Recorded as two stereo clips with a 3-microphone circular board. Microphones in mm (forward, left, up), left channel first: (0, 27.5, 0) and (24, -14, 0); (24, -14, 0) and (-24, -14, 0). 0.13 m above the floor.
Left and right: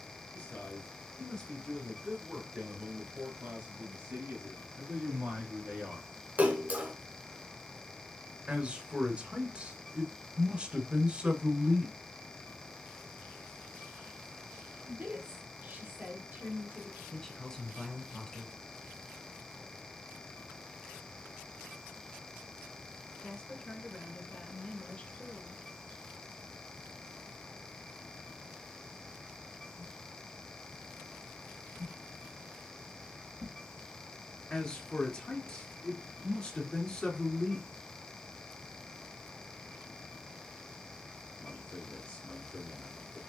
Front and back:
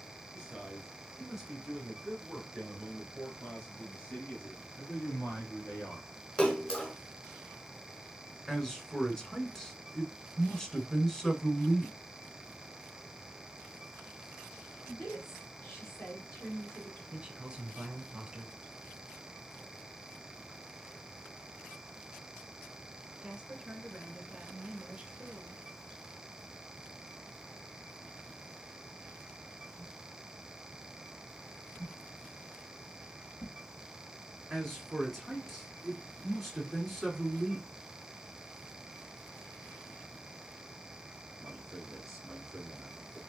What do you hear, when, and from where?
0.3 s a man speaking: 115° left, 2 m; by 4.7 s 50° right, 3 m
4.8 s a man speaking: straight ahead, 3 m
6.4 s a splash: 50° right, 1.3 m
8.5 s a man speaking: 60° right, 1.1 m
14.9 s a woman speaking: 15° right, 3.5 m
17.1 s a man speaking: 165° left, 1.2 m
23.2 s a woman speaking: 140° left, 1.1 m
29.8 s a whoosh: straight ahead, 3 m
34.5 s a man speaking: 85° left, 1.7 m
41.4 s a man speaking: 100° left, 2 m